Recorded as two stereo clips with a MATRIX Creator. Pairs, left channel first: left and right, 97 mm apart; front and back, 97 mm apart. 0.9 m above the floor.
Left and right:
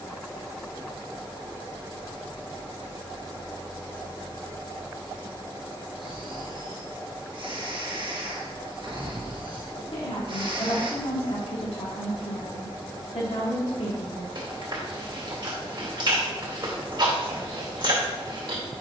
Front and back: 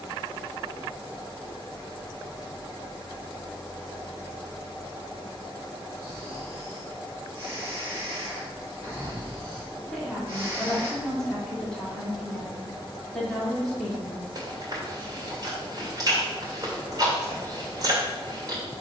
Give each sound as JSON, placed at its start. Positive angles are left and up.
{"t": 6.0, "sound": "snoring", "azimuth_deg": -120, "distance_m": 2.5}
{"t": 9.9, "sound": "a woman speaking", "azimuth_deg": 85, "distance_m": 1.9}
{"t": 14.3, "sound": "chewing", "azimuth_deg": -130, "distance_m": 2.5}